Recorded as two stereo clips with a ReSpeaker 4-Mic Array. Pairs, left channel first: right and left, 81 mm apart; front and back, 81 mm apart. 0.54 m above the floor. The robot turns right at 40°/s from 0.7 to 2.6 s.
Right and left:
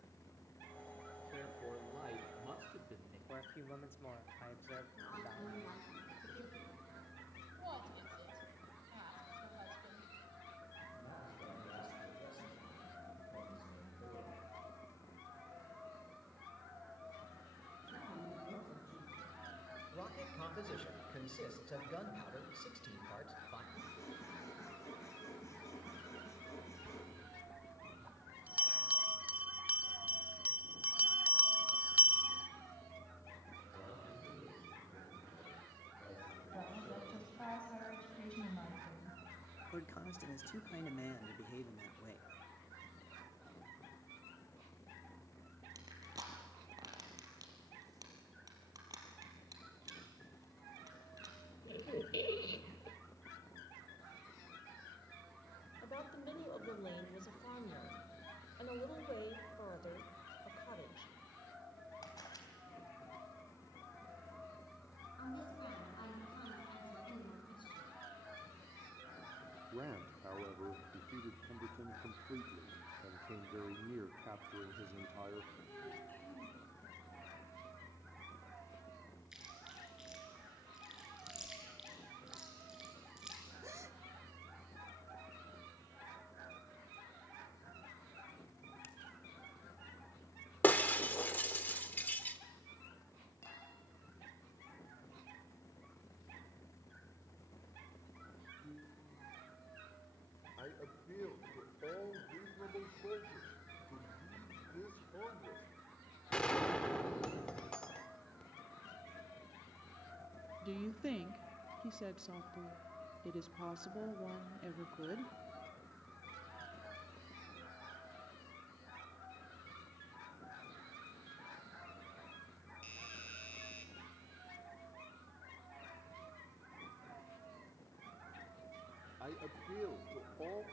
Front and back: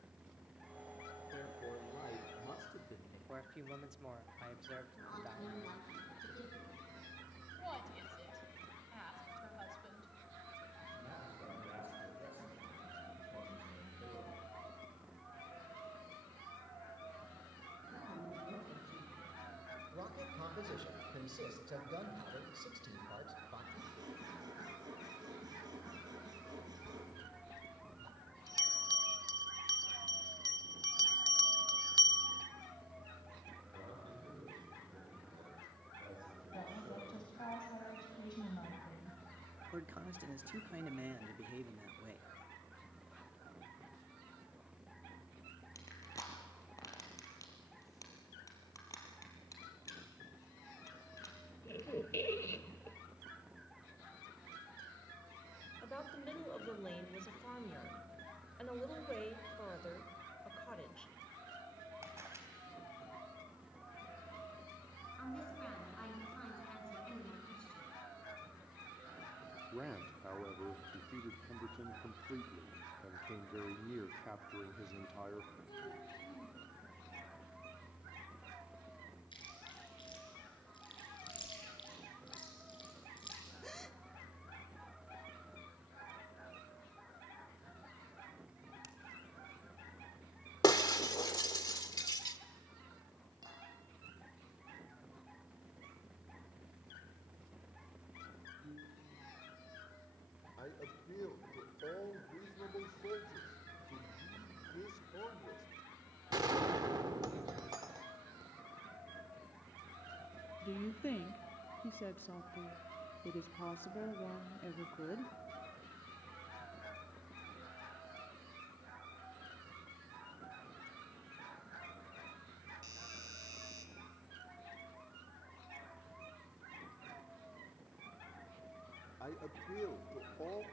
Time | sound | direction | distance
1.3 | a man speaking | 20° right | 1.4 m
3.3 | a man speaking | 105° right | 0.6 m
5.0 | a woman speaking | 35° right | 5 m
7.5 | a woman speaking | 95° left | 2.5 m
11.0 | a man speaking | 115° right | 9 m
17.9 | a woman speaking | 160° left | 6.5 m
19.9 | a man speaking | 170° right | 2.5 m
23.7 | sawing | 145° right | 4 m
26.9 | a bell | 155° left | 0.5 m
33.7 | a man speaking | 160° right | 9.5 m
36.5 | a woman speaking | 15° right | 2.5 m
39.7 | a man speaking | 130° right | 0.8 m
45.8 | crushing | 45° left | 3.5 m
51.6 | a squeak | 55° right | 0.7 m
55.8 | a woman speaking | 80° right | 1.6 m
62.0 | a camera shutter | 125° right | 3 m
65.2 | a woman speaking | 80° right | 7 m
69.7 | a man speaking | 100° left | 0.7 m
75.7 | a child speaking | 25° right | 5 m
79.3 | chewing | 5° left | 5.5 m
83.6 | a gasp | 80° left | 0.6 m
88.8 | a finger snap | 145° right | 1.5 m
90.6 | breaking glass | 25° right | 0.9 m
93.4 | a guitar | 145° right | 9 m
98.6 | a piano | 175° right | 4 m
100.6 | a man speaking | 25° right | 1.3 m
106.3 | a gunshot | 165° right | 1.2 m
110.6 | a woman speaking | 20° left | 0.7 m
122.8 | a doorbell | 160° right | 2.0 m
129.2 | a man speaking | 30° left | 0.9 m